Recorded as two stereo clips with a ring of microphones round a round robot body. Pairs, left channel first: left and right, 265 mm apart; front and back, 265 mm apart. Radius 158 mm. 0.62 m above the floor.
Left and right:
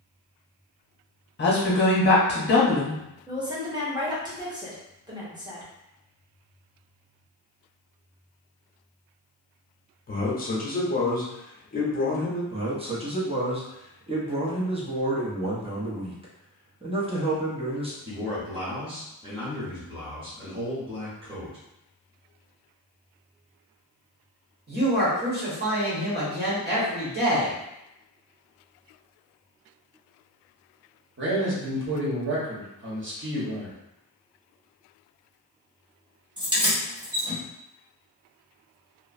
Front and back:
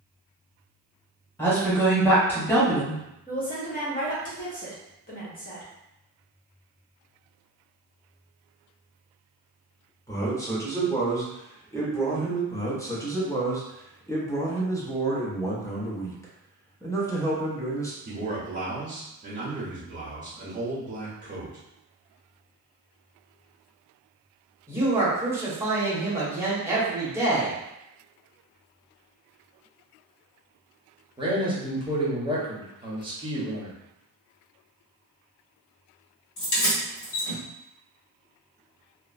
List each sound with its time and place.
1.4 s a woman speaking: 75° left, 1.1 m
3.3 s a woman speaking: 25° right, 1.2 m
10.1 s a man speaking: 70° left, 0.9 m
12.5 s a man speaking: 60° right, 0.8 m
18.1 s a man speaking: 145° right, 1.1 m
24.7 s a man speaking: 105° right, 1.3 m
31.2 s a man speaking: 115° right, 1.1 m
36.4 s keys jangling: 15° right, 1.3 m